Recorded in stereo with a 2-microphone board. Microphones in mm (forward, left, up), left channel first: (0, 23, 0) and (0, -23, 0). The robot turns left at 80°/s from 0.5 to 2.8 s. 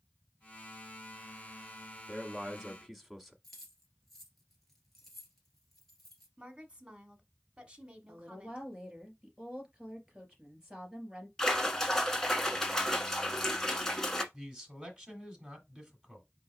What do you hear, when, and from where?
2.1 s a man speaking: 20° right (ahead or behind), 1.0 m; by 3.3 s 5° right (ahead or behind), 1.0 m
3.4 s keys jangling: 5° left (ahead or behind), 2.0 m
6.4 s a woman speaking: 30° right (ahead or behind), 1.2 m
8.1 s a woman speaking: 15° right (ahead or behind), 3 m
11.4 s a splash: 10° left (ahead or behind), 1.0 m
14.3 s a man speaking: 15° right (ahead or behind), 1.7 m